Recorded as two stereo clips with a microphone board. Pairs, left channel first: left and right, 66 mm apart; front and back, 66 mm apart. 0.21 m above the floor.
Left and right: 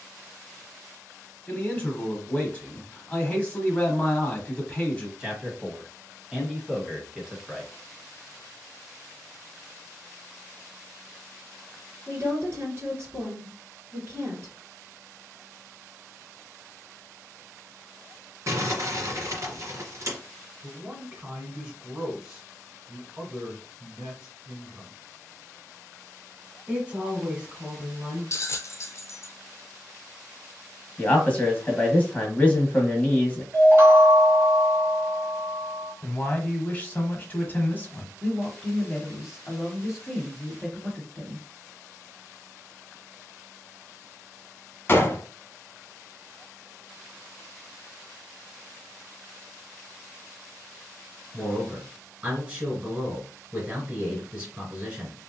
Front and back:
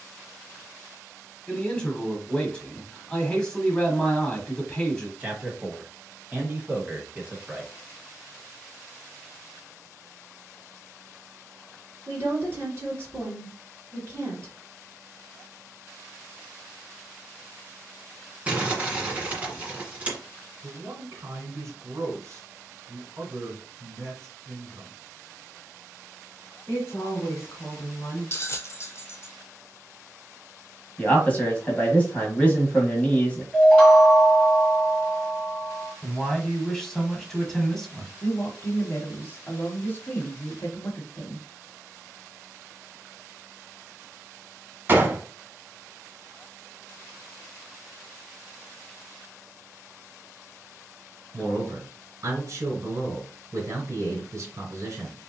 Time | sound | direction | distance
1.5 | a man speaking | 60° left | 1.1 m
5.2 | a man speaking | 150° right | 1.1 m
12.1 | a woman speaking | 135° right | 1.7 m
18.5 | crumpling | 115° right | 1.7 m
20.6 | a man speaking | 160° right | 2 m
26.7 | a woman speaking | 25° right | 1.5 m
28.3 | a bell | 45° left | 0.6 m
31.0 | a man speaking | 40° left | 1.4 m
33.5 | a chime | 70° right | 1.8 m
36.0 | a man speaking | 75° left | 1.1 m
38.2 | a woman speaking | 5° left | 1.0 m
44.9 | a gunshot | 135° left | 0.7 m
51.3 | a man speaking | 160° right | 2.5 m